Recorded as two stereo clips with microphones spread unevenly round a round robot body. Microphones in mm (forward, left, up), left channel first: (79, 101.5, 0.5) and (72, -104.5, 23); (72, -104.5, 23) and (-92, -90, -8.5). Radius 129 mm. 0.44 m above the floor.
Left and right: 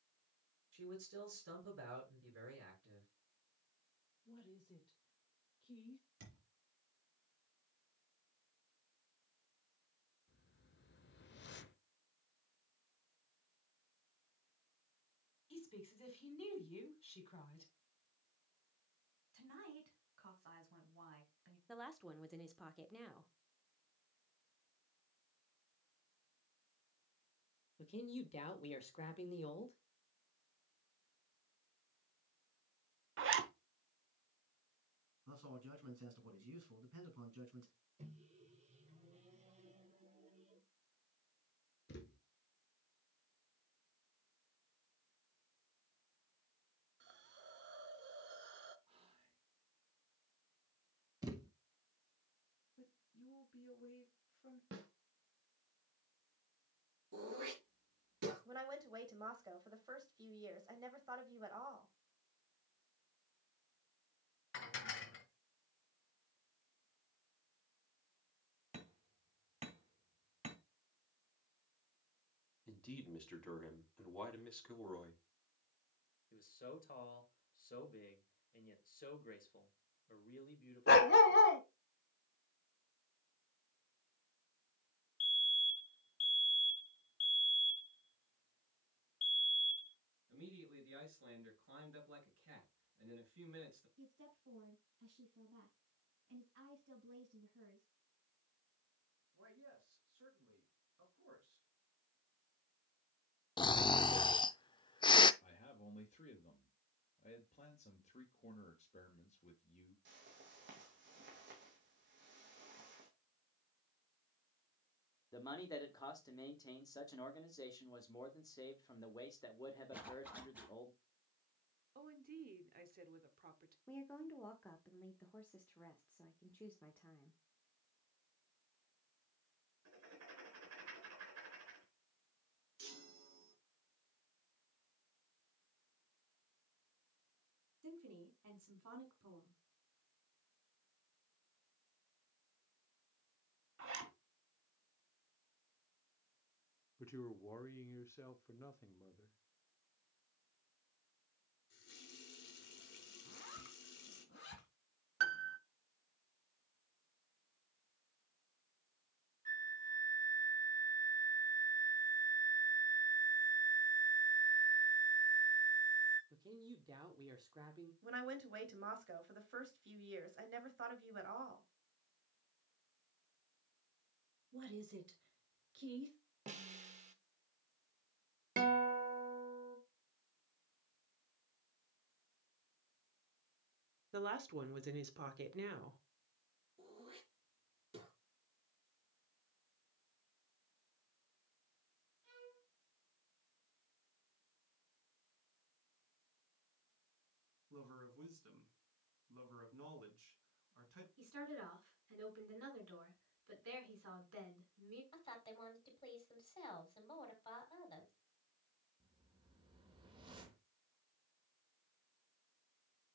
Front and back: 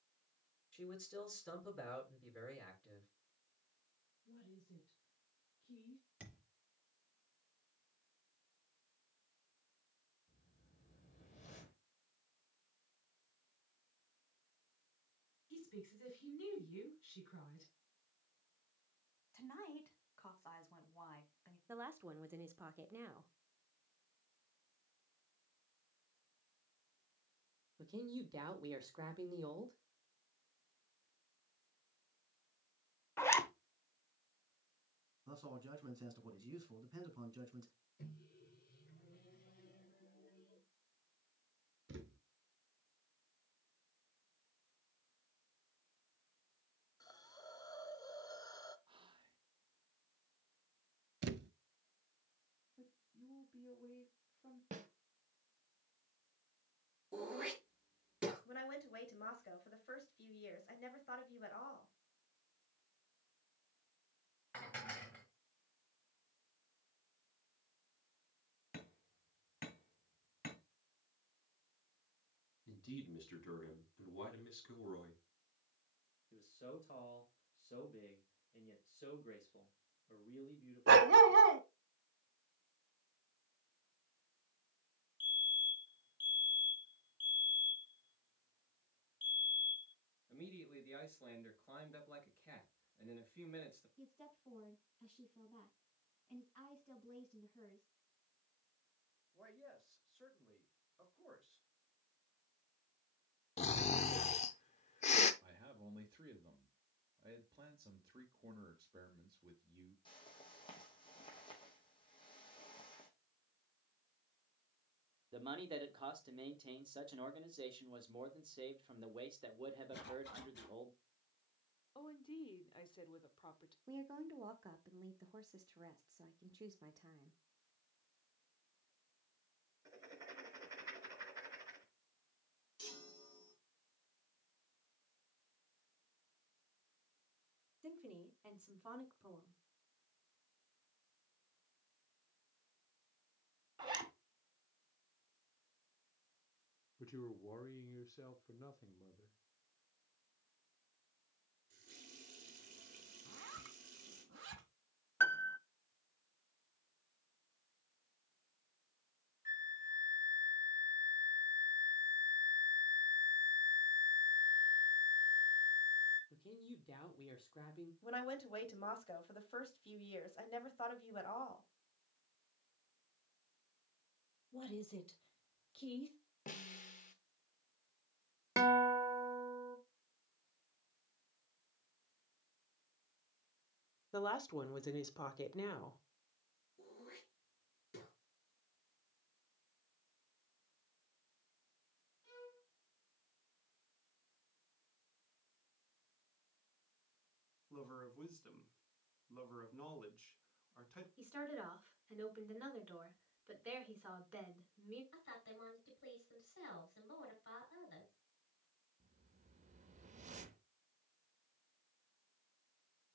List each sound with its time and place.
0.7 s a man speaking: 90° right, 5.5 m
4.2 s a woman speaking: 30° left, 2 m
6.2 s a thud: 105° right, 4.5 m
10.3 s a whoosh: 60° left, 0.7 m
15.5 s a woman speaking: 30° left, 3.5 m
19.3 s a woman speaking: 80° right, 4.5 m
21.7 s a woman speaking: 160° left, 0.8 m
27.8 s a man speaking: 130° left, 1.1 m
33.2 s a zipper: 85° right, 1.2 m
35.3 s a man speaking: 120° right, 4 m
38.0 s a microwave: 35° right, 1.3 m
41.9 s a thud: 140° left, 1.1 m
47.0 s a hiss: 80° right, 0.9 m
48.9 s whispering: 155° right, 0.9 m
51.2 s a thud: 165° right, 0.6 m
52.8 s a woman speaking: 85° left, 2.0 m
54.7 s a snare drum: 140° right, 1.2 m
57.1 s throat clearing: 100° right, 4.5 m
58.5 s a woman speaking: 20° right, 3 m
64.5 s dishes clattering: 85° left, 1.6 m
68.7 s hammering: 35° right, 3.5 m
72.7 s a man speaking: 5° left, 3.5 m
76.3 s a man speaking: 55° left, 2.5 m
80.9 s a dog barking: 140° left, 0.8 m
85.2 s a fire alarm: 115° left, 2.5 m
90.3 s a man speaking: 80° right, 5.5 m
94.0 s a woman speaking: 85° right, 5 m
99.3 s a man speaking: 95° right, 5.5 m
103.6 s snoring: 40° left, 0.5 m
105.4 s a man speaking: 125° left, 1.1 m
110.0 s a whoosh: 65° right, 3.5 m
115.3 s a man speaking: 145° left, 1.2 m
119.9 s a zipper: 10° right, 3 m
122.0 s a woman speaking: 65° right, 1.3 m
123.9 s a woman speaking: 155° left, 0.8 m
129.8 s writing: 115° right, 3.5 m
132.8 s a chime: 70° right, 4.5 m
137.8 s a woman speaking: 105° right, 4.5 m
143.8 s a zipper: 125° right, 2 m
147.0 s a man speaking: 65° left, 0.7 m
151.7 s a running tap: 125° left, 1.3 m
153.2 s a zipper: 140° left, 0.8 m
155.2 s a piano: 85° right, 0.6 m
159.4 s a flute: 40° right, 1.8 m
166.3 s a man speaking: 35° right, 1.3 m
168.0 s a woman speaking: 65° right, 2.5 m
174.5 s a woman speaking: 65° right, 2.5 m
176.5 s a snare drum: 40° right, 1.3 m
178.6 s a guitar: 135° right, 1.5 m
184.1 s a woman speaking: 75° right, 1.3 m
186.8 s throat clearing: 30° right, 3 m
192.2 s a violin: 75° right, 4.5 m
197.7 s a man speaking: 90° right, 4.5 m
201.2 s a woman speaking: 105° right, 5 m
205.1 s a woman speaking: 25° left, 4 m
209.0 s a whoosh: 165° right, 0.9 m